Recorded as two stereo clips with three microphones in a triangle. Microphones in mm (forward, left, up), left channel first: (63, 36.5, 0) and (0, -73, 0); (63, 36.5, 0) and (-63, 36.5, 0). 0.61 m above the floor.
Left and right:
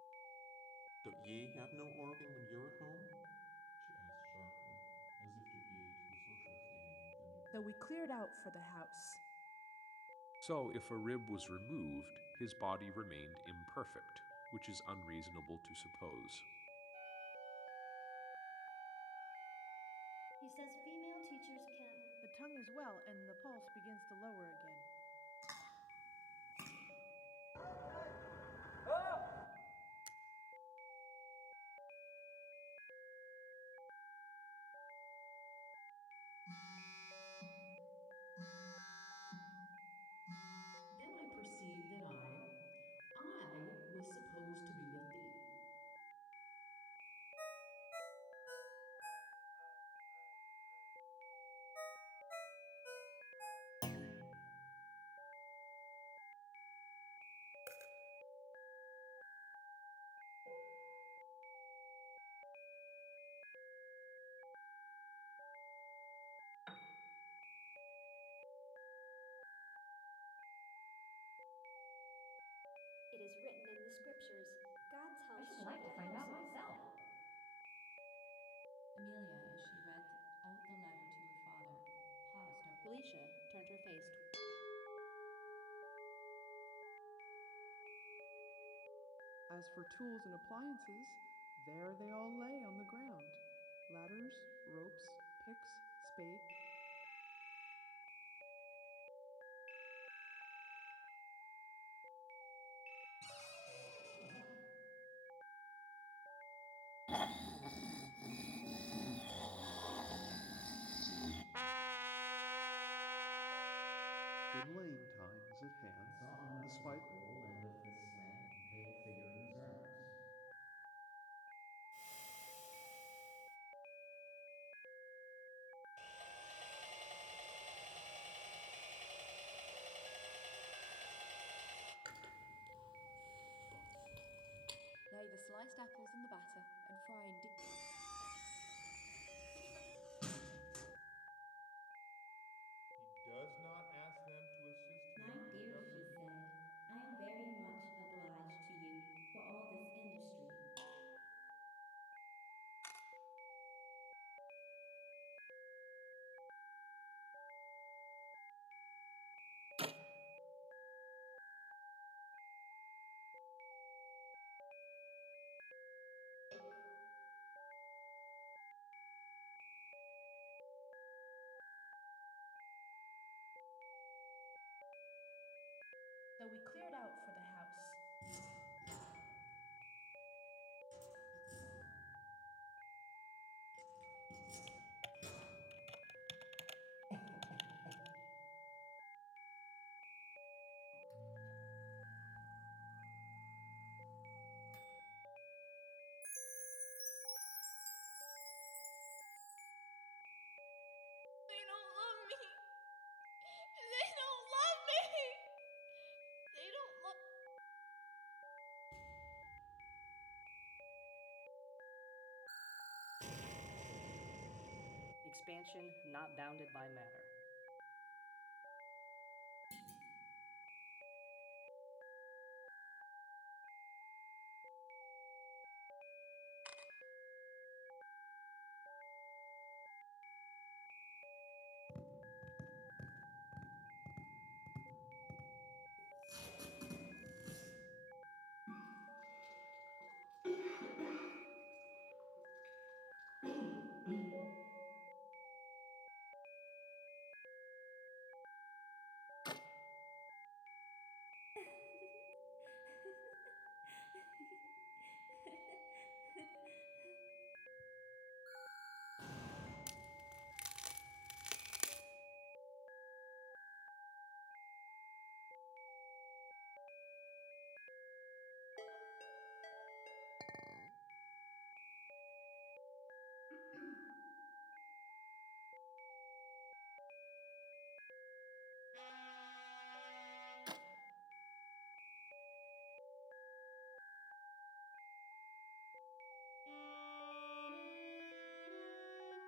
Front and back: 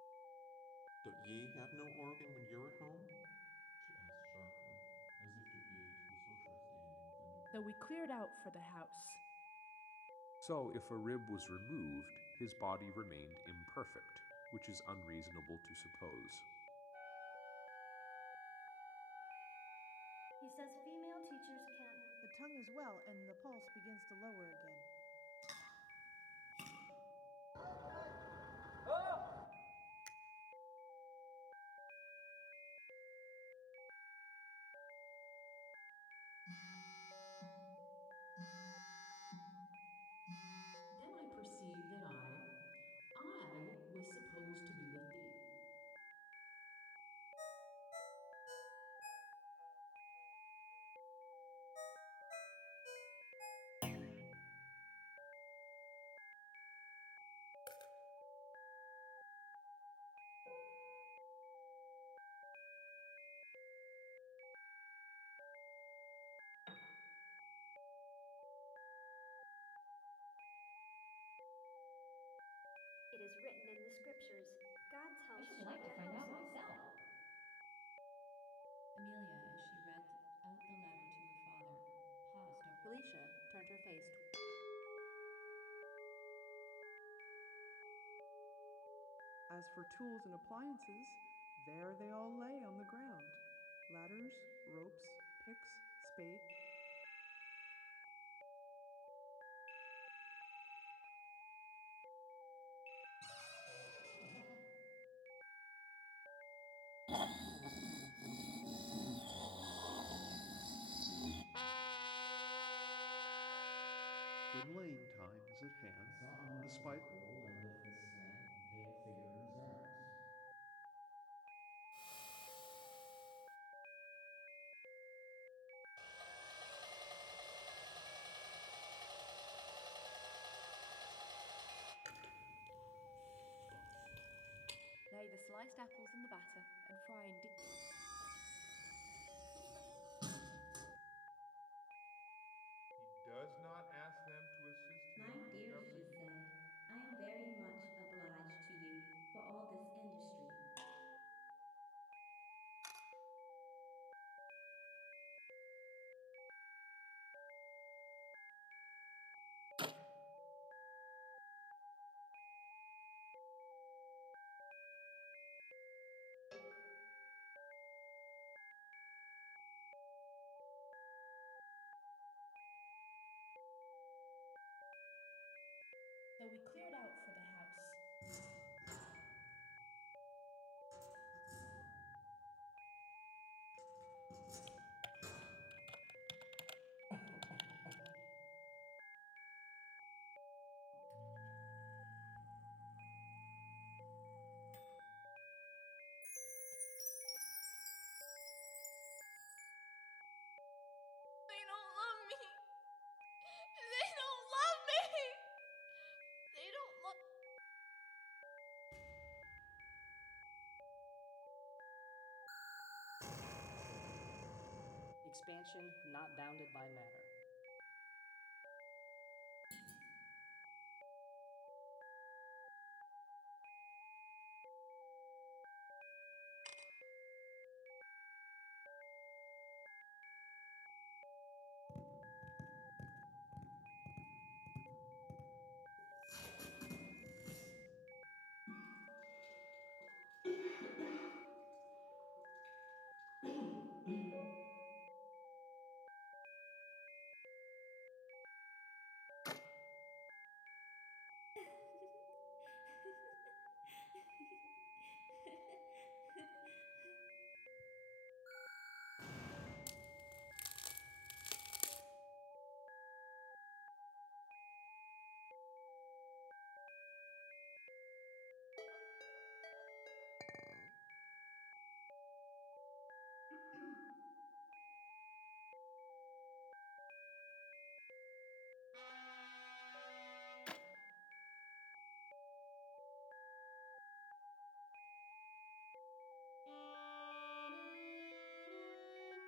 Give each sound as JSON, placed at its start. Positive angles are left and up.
{"t": 1.0, "sound": "a man speaking", "azimuth_deg": -30, "distance_m": 1.7}
{"t": 7.5, "sound": "a woman speaking", "azimuth_deg": 55, "distance_m": 0.6}
{"t": 10.4, "sound": "a man speaking", "azimuth_deg": -25, "distance_m": 0.6}
{"t": 16.9, "sound": "a flute", "azimuth_deg": -105, "distance_m": 2.5}
{"t": 20.4, "sound": "a woman speaking", "azimuth_deg": 75, "distance_m": 3.5}
{"t": 22.2, "sound": "a woman speaking", "azimuth_deg": 130, "distance_m": 0.8}
{"t": 25.4, "sound": "chewing", "azimuth_deg": 170, "distance_m": 4.0}
{"t": 27.6, "sound": "a shout", "azimuth_deg": 125, "distance_m": 2.0}
{"t": 30.1, "sound": "a finger snap", "azimuth_deg": -80, "distance_m": 0.6}
{"t": 36.5, "sound": "a phone buzzing", "azimuth_deg": -10, "distance_m": 5.5}
{"t": 40.9, "sound": "a woman speaking", "azimuth_deg": 40, "distance_m": 7.0}
{"t": 47.4, "sound": "a ringtone", "azimuth_deg": -15, "distance_m": 1.4}
{"t": 53.8, "sound": "a clunk", "azimuth_deg": 105, "distance_m": 1.7}
{"t": 57.7, "sound": "a dropped coin", "azimuth_deg": -50, "distance_m": 1.6}
{"t": 60.5, "sound": "a piano", "azimuth_deg": -100, "distance_m": 2.5}
{"t": 66.7, "sound": "a piano", "azimuth_deg": 155, "distance_m": 1.8}
{"t": 73.1, "sound": "a woman speaking", "azimuth_deg": -80, "distance_m": 1.9}
{"t": 75.4, "sound": "a woman speaking", "azimuth_deg": 165, "distance_m": 4.5}
{"t": 79.0, "sound": "a woman speaking", "azimuth_deg": -170, "distance_m": 4.5}
{"t": 82.8, "sound": "a woman speaking", "azimuth_deg": -115, "distance_m": 1.5}
{"t": 84.3, "sound": "a bell", "azimuth_deg": 20, "distance_m": 2.5}
{"t": 89.5, "sound": "a woman speaking", "azimuth_deg": -125, "distance_m": 0.7}
{"t": 96.5, "sound": "a phone ringing", "azimuth_deg": -40, "distance_m": 7.0}
{"t": 103.2, "sound": "a cupboard door", "azimuth_deg": 30, "distance_m": 7.0}
{"t": 107.1, "sound": "snoring", "azimuth_deg": 140, "distance_m": 0.9}
{"t": 111.5, "sound": "a trumpet", "azimuth_deg": -45, "distance_m": 0.5}
{"t": 114.5, "sound": "a man speaking", "azimuth_deg": 95, "distance_m": 0.9}
{"t": 116.0, "sound": "a man speaking", "azimuth_deg": -10, "distance_m": 8.5}
{"t": 121.9, "sound": "frying", "azimuth_deg": 50, "distance_m": 1.8}
{"t": 126.0, "sound": "sawing", "azimuth_deg": -125, "distance_m": 1.7}
{"t": 132.1, "sound": "chewing", "azimuth_deg": -165, "distance_m": 2.5}
{"t": 135.1, "sound": "a woman speaking", "azimuth_deg": 70, "distance_m": 1.2}
{"t": 137.6, "sound": "a squeak", "azimuth_deg": 140, "distance_m": 0.5}
{"t": 143.0, "sound": "a man speaking", "azimuth_deg": 80, "distance_m": 2.0}
{"t": 145.2, "sound": "a woman speaking", "azimuth_deg": -95, "distance_m": 9.0}
{"t": 150.8, "sound": "a snare drum", "azimuth_deg": -70, "distance_m": 3.5}
{"t": 152.8, "sound": "a camera shutter", "azimuth_deg": 125, "distance_m": 1.5}
{"t": 159.8, "sound": "a clap", "azimuth_deg": -145, "distance_m": 0.6}
{"t": 166.5, "sound": "a cowbell", "azimuth_deg": -90, "distance_m": 3.0}
{"t": 176.4, "sound": "a woman speaking", "azimuth_deg": -25, "distance_m": 3.0}
{"t": 178.2, "sound": "a cupboard door", "azimuth_deg": -115, "distance_m": 9.5}
{"t": 184.7, "sound": "typing on a keyboard", "azimuth_deg": -140, "distance_m": 0.6}
{"t": 187.1, "sound": "a cough", "azimuth_deg": -105, "distance_m": 3.5}
{"t": 190.9, "sound": "a microwave", "azimuth_deg": 0, "distance_m": 4.5}
{"t": 196.2, "sound": "a chime", "azimuth_deg": 95, "distance_m": 3.0}
{"t": 201.5, "sound": "crying", "azimuth_deg": -90, "distance_m": 0.8}
{"t": 208.9, "sound": "an explosion", "azimuth_deg": 95, "distance_m": 2.0}
{"t": 212.5, "sound": "an explosion", "azimuth_deg": -115, "distance_m": 0.5}
{"t": 215.2, "sound": "a man speaking", "azimuth_deg": -45, "distance_m": 1.2}
{"t": 219.7, "sound": "a clunk", "azimuth_deg": -140, "distance_m": 3.0}
{"t": 226.7, "sound": "a camera shutter", "azimuth_deg": 165, "distance_m": 0.9}
{"t": 231.9, "sound": "tapping", "azimuth_deg": -20, "distance_m": 2.5}
{"t": 236.0, "sound": "tape being pulled", "azimuth_deg": -60, "distance_m": 6.0}
{"t": 238.7, "sound": "a cough", "azimuth_deg": -40, "distance_m": 7.5}
{"t": 244.3, "sound": "a piano", "azimuth_deg": -75, "distance_m": 9.0}
{"t": 249.4, "sound": "a clap", "azimuth_deg": 40, "distance_m": 0.6}
{"t": 251.6, "sound": "a giggle", "azimuth_deg": -15, "distance_m": 3.0}
{"t": 258.5, "sound": "an explosion", "azimuth_deg": -65, "distance_m": 10.0}
{"t": 259.9, "sound": "a crack", "azimuth_deg": -40, "distance_m": 1.2}
{"t": 268.8, "sound": "a ringtone", "azimuth_deg": 55, "distance_m": 5.0}
{"t": 270.4, "sound": "a clink", "azimuth_deg": -65, "distance_m": 0.5}
{"t": 273.5, "sound": "throat clearing", "azimuth_deg": -20, "distance_m": 5.5}
{"t": 278.9, "sound": "a trumpet", "azimuth_deg": -125, "distance_m": 8.0}
{"t": 280.7, "sound": "a clap", "azimuth_deg": -75, "distance_m": 0.7}
{"t": 286.7, "sound": "a violin", "azimuth_deg": 40, "distance_m": 6.0}